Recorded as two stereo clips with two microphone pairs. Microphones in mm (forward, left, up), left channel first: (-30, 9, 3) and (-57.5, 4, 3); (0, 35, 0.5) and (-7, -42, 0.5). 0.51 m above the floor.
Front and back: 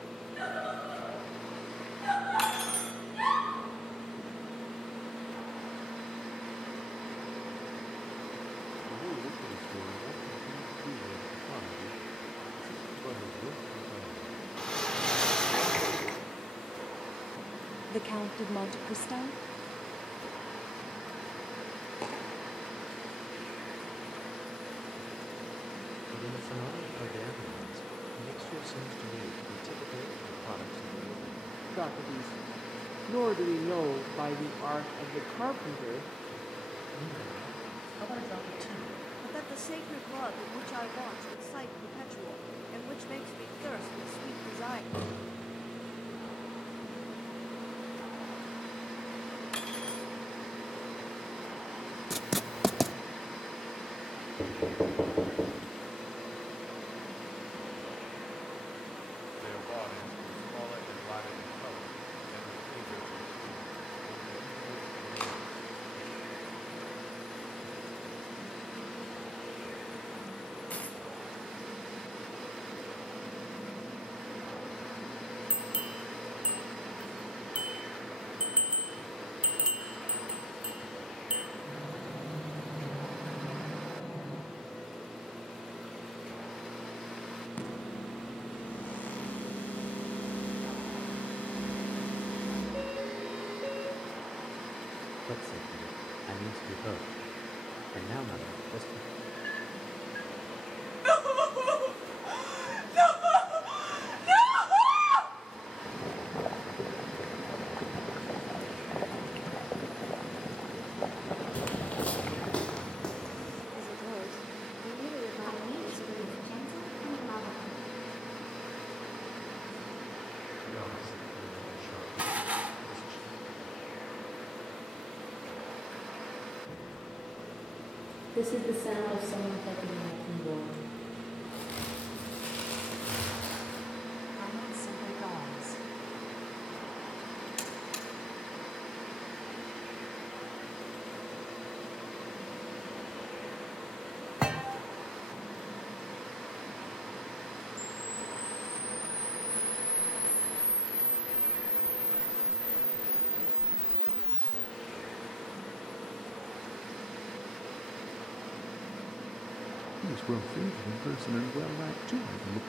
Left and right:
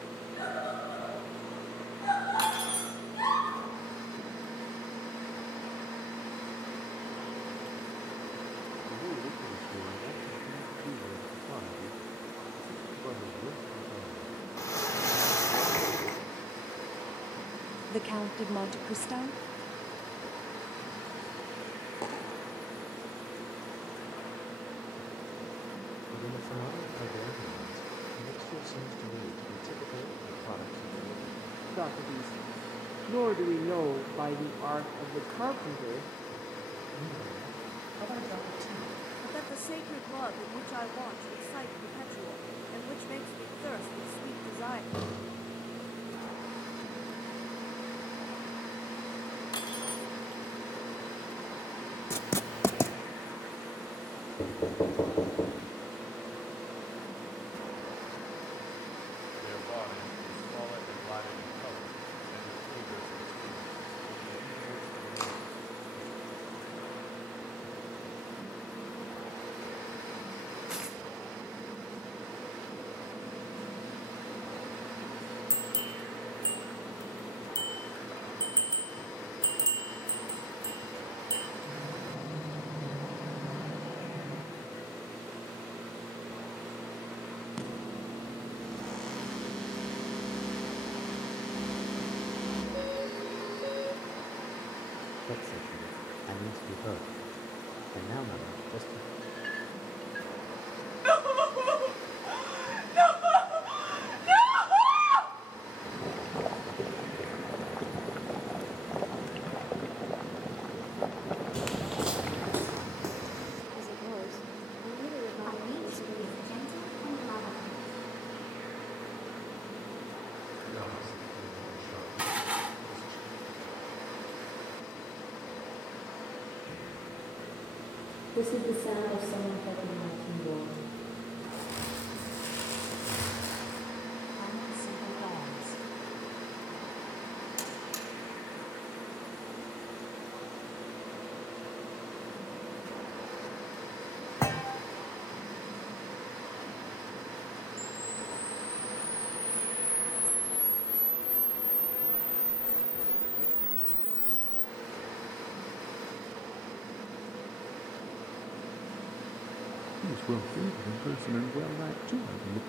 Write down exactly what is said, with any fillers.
The Count of Monte Cristo? But in the phenomenon of ambulance, the mixture seems to me to be typical of the products of the world. Socrates. Nor do we know by the art of the carpenter. How about example two? But that the sacred love in which I want excite perpetual, and which makes me thirst with sweet desire. I need to be heard. And now, madam, listen. No! No! No! As it goes, the leader of our needs to be gentle and loving. This is the sound of someone taking out from water. Common simple dogs. He is well favored in person and well liked too.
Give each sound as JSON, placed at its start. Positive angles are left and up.
{"t": 0.4, "sound": "a scream", "azimuth_deg": 60, "distance_m": 9.5}
{"t": 2.4, "sound": "cutlery clinking", "azimuth_deg": -70, "distance_m": 3.5}
{"t": 8.9, "sound": "a man speaking", "azimuth_deg": -65, "distance_m": 1.2}
{"t": 14.6, "sound": "a whoosh", "azimuth_deg": 65, "distance_m": 1.5}
{"t": 17.9, "sound": "a woman speaking", "azimuth_deg": -20, "distance_m": 0.7}
{"t": 22.0, "sound": "a dropped coin", "azimuth_deg": 60, "distance_m": 8.5}
{"t": 26.1, "sound": "a man speaking", "azimuth_deg": 95, "distance_m": 1.9}
{"t": 31.8, "sound": "a man speaking", "azimuth_deg": -125, "distance_m": 0.8}
{"t": 36.9, "sound": "a man speaking", "azimuth_deg": -55, "distance_m": 3.5}
{"t": 39.2, "sound": "a woman speaking", "azimuth_deg": 55, "distance_m": 0.7}
{"t": 44.9, "sound": "a crack", "azimuth_deg": 10, "distance_m": 4.5}
{"t": 49.5, "sound": "cutlery clinking", "azimuth_deg": 70, "distance_m": 1.2}
{"t": 52.1, "sound": "writing", "azimuth_deg": 110, "distance_m": 0.6}
{"t": 54.4, "sound": "knocking", "azimuth_deg": 115, "distance_m": 1.2}
{"t": 59.4, "sound": "a man speaking", "azimuth_deg": 30, "distance_m": 2.0}
{"t": 65.2, "sound": "a clap", "azimuth_deg": 40, "distance_m": 4.5}
{"t": 70.7, "sound": "a dropped coin", "azimuth_deg": -10, "distance_m": 1.1}
{"t": 75.5, "sound": "a bell", "azimuth_deg": -125, "distance_m": 2.0}
{"t": 81.7, "sound": "breathing", "azimuth_deg": -50, "distance_m": 3.5}
{"t": 87.6, "sound": "a microwave", "azimuth_deg": 5, "distance_m": 4.0}
{"t": 92.7, "sound": "a doorbell", "azimuth_deg": -125, "distance_m": 4.0}
{"t": 95.3, "sound": "a man speaking", "azimuth_deg": 85, "distance_m": 1.3}
{"t": 99.2, "sound": "a clink", "azimuth_deg": 10, "distance_m": 1.3}
{"t": 101.0, "sound": "a scream", "azimuth_deg": -145, "distance_m": 0.7}
{"t": 105.8, "sound": "boiling", "azimuth_deg": 5, "distance_m": 0.8}
{"t": 111.5, "sound": "footsteps", "azimuth_deg": 5, "distance_m": 1.0}
{"t": 113.7, "sound": "a woman speaking", "azimuth_deg": -125, "distance_m": 1.5}
{"t": 115.5, "sound": "a woman speaking", "azimuth_deg": 25, "distance_m": 5.0}
{"t": 120.7, "sound": "a man speaking", "azimuth_deg": -85, "distance_m": 8.5}
{"t": 122.2, "sound": "dishes clattering", "azimuth_deg": -165, "distance_m": 0.7}
{"t": 126.7, "sound": "typing on a keyboard", "azimuth_deg": 90, "distance_m": 7.5}
{"t": 131.4, "sound": "a crack", "azimuth_deg": 30, "distance_m": 8.5}
{"t": 134.3, "sound": "a woman speaking", "azimuth_deg": 85, "distance_m": 3.5}
{"t": 137.6, "sound": "a buzzer", "azimuth_deg": -55, "distance_m": 3.0}
{"t": 144.4, "sound": "a thud", "azimuth_deg": 135, "distance_m": 1.1}
{"t": 147.8, "sound": "a camera shutter", "azimuth_deg": 120, "distance_m": 5.0}
{"t": 160.0, "sound": "a man speaking", "azimuth_deg": -110, "distance_m": 0.8}